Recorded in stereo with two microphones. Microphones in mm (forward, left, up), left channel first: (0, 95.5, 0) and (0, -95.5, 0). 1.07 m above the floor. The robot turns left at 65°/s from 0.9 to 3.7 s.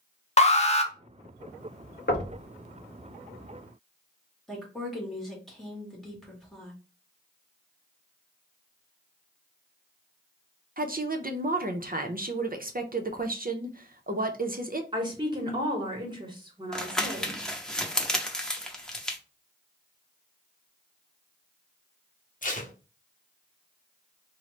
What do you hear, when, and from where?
0.4 s an alarm: 35° left (ahead or behind), 0.5 m
2.1 s knocking: 60° left (ahead or behind), 0.9 m; by 2.4 s 70° left (ahead or behind), 0.9 m
4.5 s a woman speaking: centre (ahead or behind), 1.4 m
10.8 s a woman speaking: 50° right (ahead or behind), 0.6 m
14.9 s a woman speaking: 25° right (ahead or behind), 1.0 m
16.7 s crumpling: 5° left (ahead or behind), 0.6 m
22.4 s tape being pulled: 45° left (ahead or behind), 0.7 m